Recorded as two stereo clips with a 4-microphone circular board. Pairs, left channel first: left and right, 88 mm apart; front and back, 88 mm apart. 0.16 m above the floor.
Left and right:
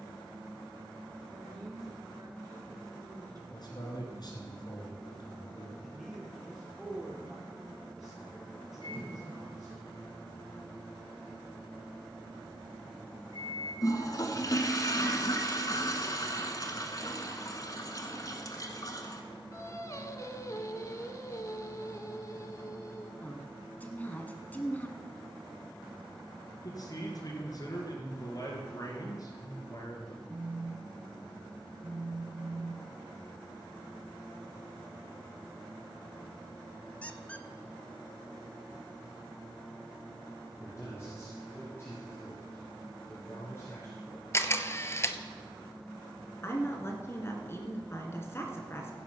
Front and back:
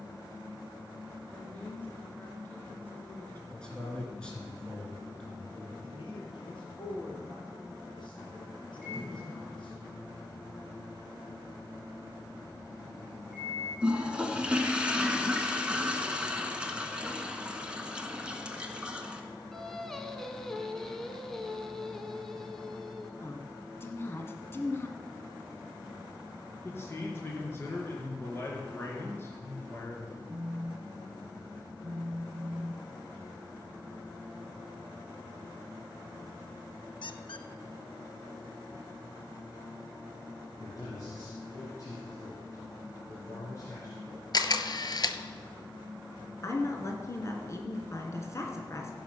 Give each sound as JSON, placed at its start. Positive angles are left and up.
{"t": 1.3, "sound": "a woman speaking", "azimuth_deg": -60, "distance_m": 2.5}
{"t": 3.5, "sound": "a man speaking", "azimuth_deg": 75, "distance_m": 2.5}
{"t": 5.8, "sound": "a man speaking", "azimuth_deg": -5, "distance_m": 4.5}
{"t": 8.8, "sound": "a microwave", "azimuth_deg": 75, "distance_m": 4.5}
{"t": 13.8, "sound": "a toilet flushing", "azimuth_deg": 105, "distance_m": 1.1}
{"t": 19.5, "sound": "singing", "azimuth_deg": 80, "distance_m": 0.8}
{"t": 23.2, "sound": "a woman speaking", "azimuth_deg": 35, "distance_m": 1.3}
{"t": 26.6, "sound": "a man speaking", "azimuth_deg": 55, "distance_m": 3.0}
{"t": 30.3, "sound": "a phone buzzing", "azimuth_deg": -150, "distance_m": 0.8}
{"t": 37.0, "sound": "a squeak", "azimuth_deg": 15, "distance_m": 0.5}
{"t": 40.6, "sound": "a man speaking", "azimuth_deg": 35, "distance_m": 3.0}
{"t": 44.3, "sound": "a camera shutter", "azimuth_deg": 35, "distance_m": 0.6}
{"t": 46.4, "sound": "a woman speaking", "azimuth_deg": 40, "distance_m": 2.0}